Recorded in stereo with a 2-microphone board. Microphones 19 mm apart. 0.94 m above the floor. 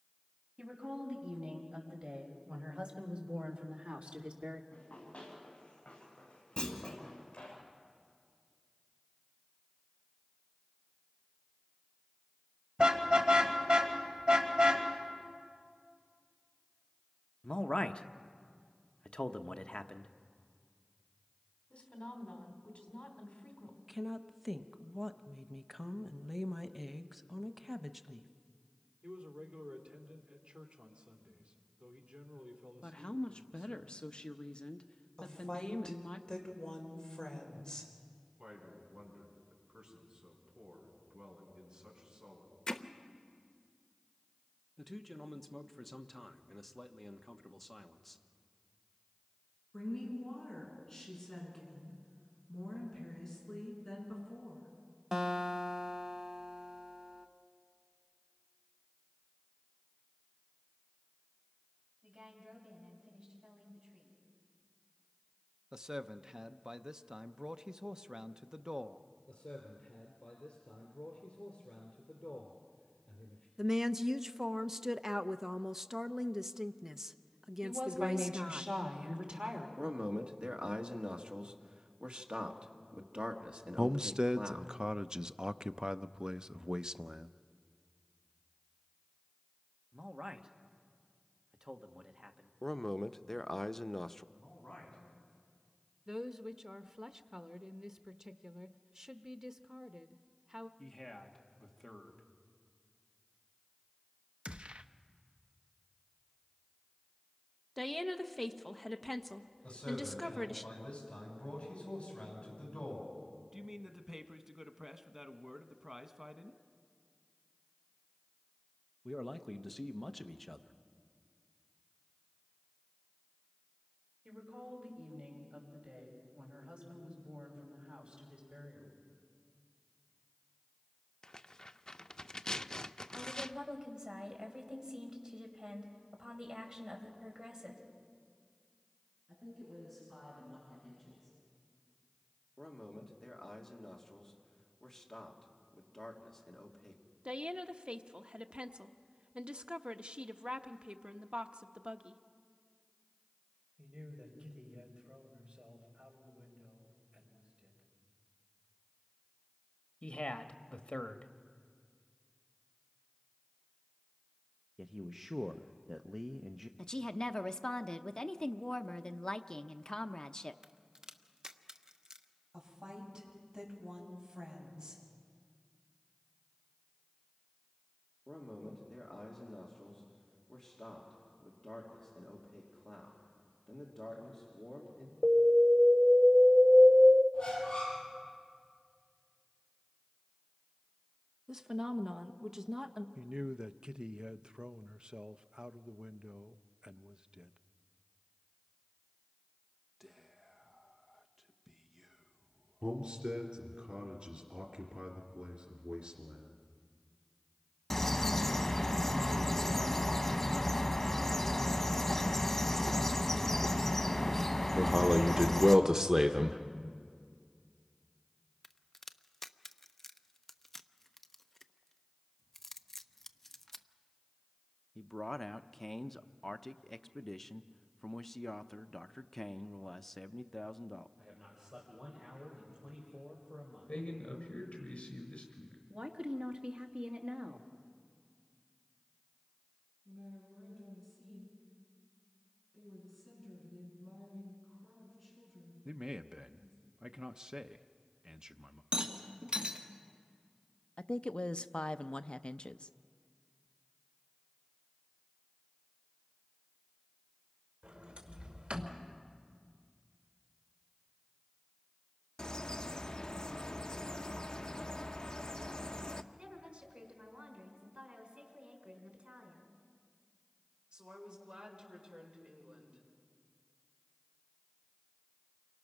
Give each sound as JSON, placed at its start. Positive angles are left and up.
{"t": 0.6, "sound": "a woman speaking", "side_deg": -60, "distance_m": 5.5}
{"t": 4.7, "sound": "running footsteps", "side_deg": 70, "distance_m": 8.5}
{"t": 6.6, "sound": "a clunk", "side_deg": 45, "distance_m": 2.5}
{"t": 12.8, "sound": "a car horn", "side_deg": -60, "distance_m": 2.5}
{"t": 17.4, "sound": "a man speaking", "side_deg": 55, "distance_m": 0.9}
{"t": 21.7, "sound": "a woman speaking", "side_deg": 75, "distance_m": 3.0}
{"t": 23.9, "sound": "a woman speaking", "side_deg": 0, "distance_m": 0.9}
{"t": 29.0, "sound": "a man speaking", "side_deg": -80, "distance_m": 2.5}
{"t": 32.8, "sound": "a woman speaking", "side_deg": 50, "distance_m": 1.0}
{"t": 35.2, "sound": "a woman speaking", "side_deg": 30, "distance_m": 4.0}
{"t": 38.4, "sound": "a man speaking", "side_deg": -50, "distance_m": 6.5}
{"t": 42.7, "sound": "hammering", "side_deg": 35, "distance_m": 0.9}
{"t": 44.8, "sound": "a man speaking", "side_deg": 0, "distance_m": 1.2}
{"t": 49.7, "sound": "a woman speaking", "side_deg": 20, "distance_m": 8.5}
{"t": 55.1, "sound": "a guitar", "side_deg": -35, "distance_m": 1.6}
{"t": 62.0, "sound": "a woman speaking", "side_deg": -45, "distance_m": 7.0}
{"t": 65.7, "sound": "a man speaking", "side_deg": -30, "distance_m": 0.7}
{"t": 69.3, "sound": "a man speaking", "side_deg": 85, "distance_m": 2.5}
{"t": 73.6, "sound": "a woman speaking", "side_deg": -20, "distance_m": 0.7}
{"t": 77.6, "sound": "a woman speaking", "side_deg": -75, "distance_m": 3.0}
{"t": 79.8, "sound": "a man speaking", "side_deg": -60, "distance_m": 1.6}
{"t": 83.8, "sound": "a man speaking", "side_deg": -35, "distance_m": 0.5}
{"t": 89.9, "sound": "a man speaking", "side_deg": -40, "distance_m": 1.3}
{"t": 92.6, "sound": "a man speaking", "side_deg": 20, "distance_m": 0.5}
{"t": 94.3, "sound": "a man speaking", "side_deg": 45, "distance_m": 7.0}
{"t": 96.1, "sound": "a woman speaking", "side_deg": -25, "distance_m": 0.7}
{"t": 100.8, "sound": "a man speaking", "side_deg": 10, "distance_m": 2.0}
{"t": 104.5, "sound": "a gunshot", "side_deg": -75, "distance_m": 0.7}
{"t": 107.8, "sound": "a woman speaking", "side_deg": 0, "distance_m": 1.0}
{"t": 109.6, "sound": "a man speaking", "side_deg": 60, "distance_m": 6.0}
{"t": 113.5, "sound": "a man speaking", "side_deg": -20, "distance_m": 1.1}
{"t": 119.0, "sound": "a man speaking", "side_deg": 5, "distance_m": 0.8}
{"t": 124.2, "sound": "a woman speaking", "side_deg": -70, "distance_m": 5.5}
{"t": 131.2, "sound": "tearing paper", "side_deg": 35, "distance_m": 0.5}
{"t": 133.1, "sound": "a woman speaking", "side_deg": -45, "distance_m": 4.0}
{"t": 139.3, "sound": "a woman speaking", "side_deg": -5, "distance_m": 10.0}
{"t": 142.6, "sound": "a man speaking", "side_deg": 15, "distance_m": 2.5}
{"t": 147.2, "sound": "a woman speaking", "side_deg": -60, "distance_m": 0.9}
{"t": 153.8, "sound": "a man speaking", "side_deg": -85, "distance_m": 4.5}
{"t": 160.0, "sound": "a man speaking", "side_deg": 75, "distance_m": 1.2}
{"t": 164.8, "sound": "a man speaking", "side_deg": -15, "distance_m": 0.6}
{"t": 166.8, "sound": "a woman speaking", "side_deg": 40, "distance_m": 0.6}
{"t": 170.6, "sound": "a crack", "side_deg": -30, "distance_m": 0.9}
{"t": 172.5, "sound": "a woman speaking", "side_deg": -45, "distance_m": 6.5}
{"t": 178.3, "sound": "a man speaking", "side_deg": 15, "distance_m": 2.5}
{"t": 185.2, "sound": "an alarm", "side_deg": -70, "distance_m": 3.0}
{"t": 187.3, "sound": "a squeak", "side_deg": 40, "distance_m": 9.0}
{"t": 191.5, "sound": "a woman speaking", "side_deg": -30, "distance_m": 1.2}
{"t": 193.2, "sound": "a man speaking", "side_deg": -45, "distance_m": 0.6}
{"t": 200.0, "sound": "whispering", "side_deg": -10, "distance_m": 1.2}
{"t": 202.8, "sound": "a man speaking", "side_deg": -55, "distance_m": 2.5}
{"t": 207.9, "sound": "a bird", "side_deg": 10, "distance_m": 1.2}
{"t": 214.8, "sound": "a man speaking", "side_deg": -25, "distance_m": 1.0}
{"t": 218.6, "sound": "a crack", "side_deg": 10, "distance_m": 0.5}
{"t": 224.9, "sound": "a man speaking", "side_deg": 15, "distance_m": 0.6}
{"t": 231.2, "sound": "a man speaking", "side_deg": -20, "distance_m": 3.5}
{"t": 233.9, "sound": "a man speaking", "side_deg": 75, "distance_m": 5.0}
{"t": 235.9, "sound": "a woman speaking", "side_deg": -65, "distance_m": 2.0}
{"t": 240.1, "sound": "a woman speaking", "side_deg": -10, "distance_m": 9.5}
{"t": 245.8, "sound": "a man speaking", "side_deg": -35, "distance_m": 0.6}
{"t": 248.9, "sound": "a rattle", "side_deg": -60, "distance_m": 1.9}
{"t": 251.0, "sound": "a woman speaking", "side_deg": 60, "distance_m": 0.5}
{"t": 257.8, "sound": "a sliding door", "side_deg": -80, "distance_m": 2.5}
{"t": 262.4, "sound": "a bird", "side_deg": 35, "distance_m": 0.8}
{"t": 266.3, "sound": "a woman speaking", "side_deg": -65, "distance_m": 4.5}
{"t": 270.9, "sound": "a woman speaking", "side_deg": -60, "distance_m": 4.5}